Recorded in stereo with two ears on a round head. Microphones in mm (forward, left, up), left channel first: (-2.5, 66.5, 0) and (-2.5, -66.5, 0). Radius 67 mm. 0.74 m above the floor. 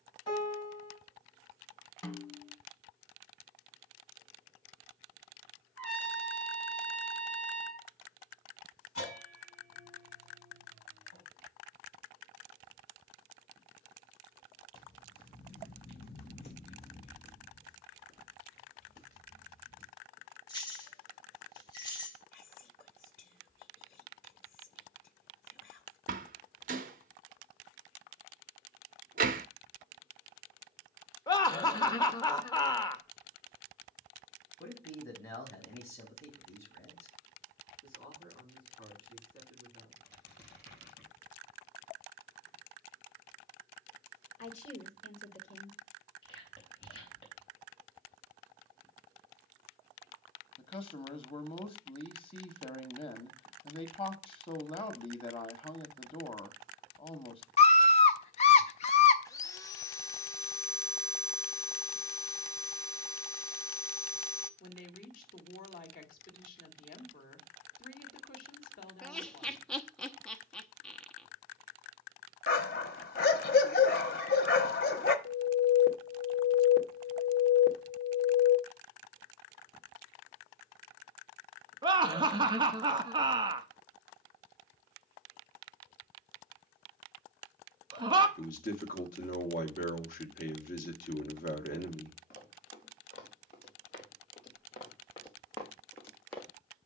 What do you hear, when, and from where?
0.3 s a piano: 30° left (ahead or behind), 4 m
2.0 s a snare drum: 20° left (ahead or behind), 0.8 m
5.8 s a trumpet: 10° left (ahead or behind), 4 m
8.9 s a bell: 50° left (ahead or behind), 5 m
14.7 s footsteps: 30° left (ahead or behind), 1.6 m; by 19.9 s 55° left (ahead or behind), 4.5 m
20.5 s keys jangling: 30° left (ahead or behind), 2.5 m
22.3 s whispering: 60° left (ahead or behind), 1.6 m
26.1 s a door slam: 60° right (ahead or behind), 0.8 m
31.3 s laughter: 25° left (ahead or behind), 0.9 m
34.6 s a man speaking: 20° left (ahead or behind), 4.5 m
37.8 s a man speaking: 40° left (ahead or behind), 6.5 m
40.0 s a squeak: 20° left (ahead or behind), 6 m
44.4 s a woman speaking: 50° left (ahead or behind), 2 m
46.2 s whispering: 40° left (ahead or behind), 4.5 m
50.6 s a man speaking: 35° left (ahead or behind), 1.2 m
57.6 s a scream: 45° left (ahead or behind), 0.7 m
59.2 s sawing: 25° left (ahead or behind), 0.5 m
64.6 s a woman speaking: 60° left (ahead or behind), 1.9 m
69.0 s laughter: 5° left (ahead or behind), 1.0 m
72.5 s a dog barking: 70° left (ahead or behind), 1.1 m
75.2 s an alarm: 70° left (ahead or behind), 1.1 m
81.8 s laughter: 30° right (ahead or behind), 1.0 m
88.4 s a man speaking: 60° left (ahead or behind), 1.5 m
92.3 s running footsteps: 55° left (ahead or behind), 4.5 m; by 96.5 s 5° left (ahead or behind), 1.8 m